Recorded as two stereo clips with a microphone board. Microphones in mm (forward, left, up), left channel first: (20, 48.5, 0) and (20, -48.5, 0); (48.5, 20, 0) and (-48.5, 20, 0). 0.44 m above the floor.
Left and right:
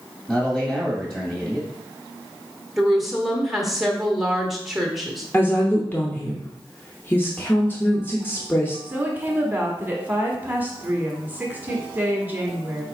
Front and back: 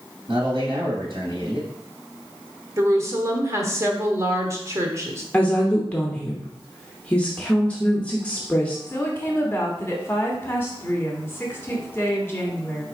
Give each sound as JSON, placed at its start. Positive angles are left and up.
{"t": 0.3, "sound": "a man speaking", "azimuth_deg": -175, "distance_m": 1.5}
{"t": 2.8, "sound": "a woman speaking", "azimuth_deg": -175, "distance_m": 0.9}
{"t": 5.3, "sound": "a woman speaking", "azimuth_deg": 60, "distance_m": 0.7}
{"t": 8.9, "sound": "a woman speaking", "azimuth_deg": -35, "distance_m": 1.0}